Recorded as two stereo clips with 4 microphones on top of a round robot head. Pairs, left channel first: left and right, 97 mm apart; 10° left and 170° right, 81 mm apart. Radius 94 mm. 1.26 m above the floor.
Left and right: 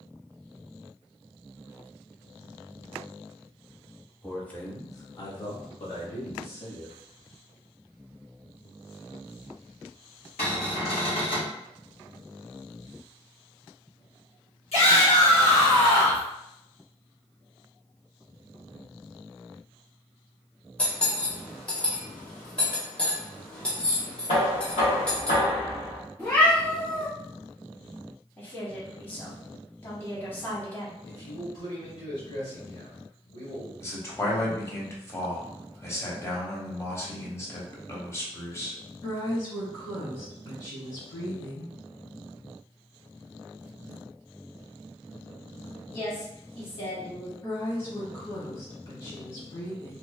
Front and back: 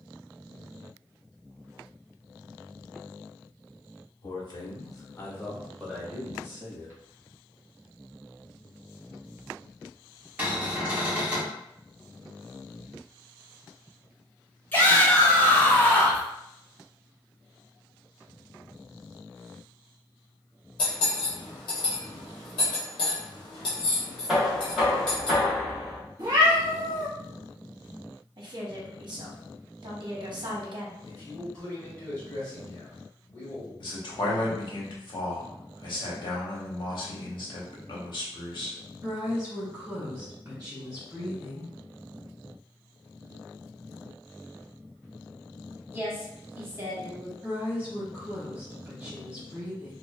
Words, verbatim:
Poor things, I thought, but I didn't say it. If you will put him into his dressing gown, we will... As the twilight began to fall, I sat down on the mossy instep of a spruce. Her eyes were closed, but she was breathing. Yes, he said. Her eyes were closed, but she was breathing.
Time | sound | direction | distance
4.2 | a man speaking | 10° left | 1.1 m
10.4 | a cupboard door | 120° left | 1.3 m
14.7 | a shout | 75° left | 1.1 m
20.8 | cutlery clinking | 15° left | 0.6 m
24.3 | knocking | 100° left | 1.2 m
26.2 | a cat meowing | 155° left | 1.0 m
28.4 | a woman speaking | 160° left | 0.9 m
31.0 | a man speaking | 55° left | 1.3 m
33.8 | a man speaking | 25° left | 1.0 m
39.0 | a woman speaking | 135° left | 1.3 m
45.9 | a woman speaking | 130° left | 1.3 m
47.4 | a woman speaking | 125° left | 1.3 m